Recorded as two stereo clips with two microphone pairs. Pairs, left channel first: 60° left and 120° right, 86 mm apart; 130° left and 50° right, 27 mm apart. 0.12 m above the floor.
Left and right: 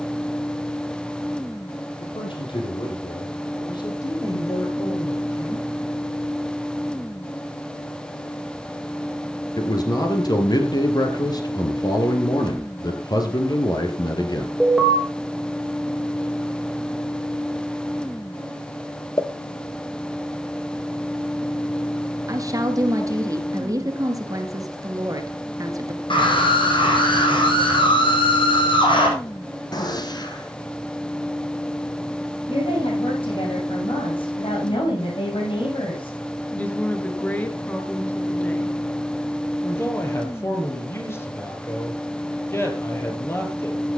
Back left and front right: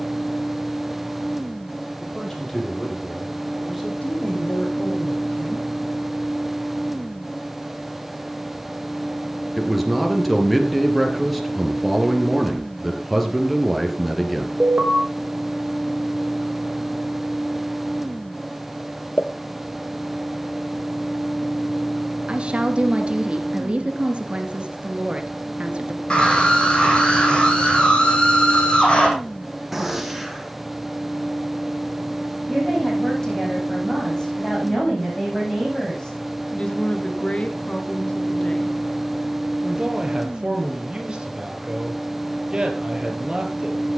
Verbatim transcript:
It was not until midday breakfast on the following morning that husband and wife met again. I shall do my duty. I leave the consequences to the Lord, answered the father. Here they had worked together for months without knowing that they were neighbors. It is one of the great problems of the day. And though I had formerly used tobacco, yet I had left it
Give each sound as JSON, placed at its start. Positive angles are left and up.
{"t": 2.0, "sound": "a man speaking", "azimuth_deg": 60, "distance_m": 6.0}
{"t": 4.0, "sound": "a woman speaking", "azimuth_deg": 115, "distance_m": 5.5}
{"t": 9.6, "sound": "a man speaking", "azimuth_deg": 40, "distance_m": 2.5}
{"t": 14.6, "sound": "an alarm", "azimuth_deg": -20, "distance_m": 3.0}
{"t": 19.2, "sound": "a pop", "azimuth_deg": 115, "distance_m": 1.0}
{"t": 22.3, "sound": "a woman speaking", "azimuth_deg": -80, "distance_m": 2.0}
{"t": 26.1, "sound": "a scream", "azimuth_deg": 80, "distance_m": 6.5}
{"t": 29.7, "sound": "a gunshot", "azimuth_deg": 30, "distance_m": 2.0}
{"t": 32.5, "sound": "a woman speaking", "azimuth_deg": 65, "distance_m": 7.5}
{"t": 36.5, "sound": "a woman speaking", "azimuth_deg": 120, "distance_m": 1.9}
{"t": 39.6, "sound": "a man speaking", "azimuth_deg": 5, "distance_m": 3.5}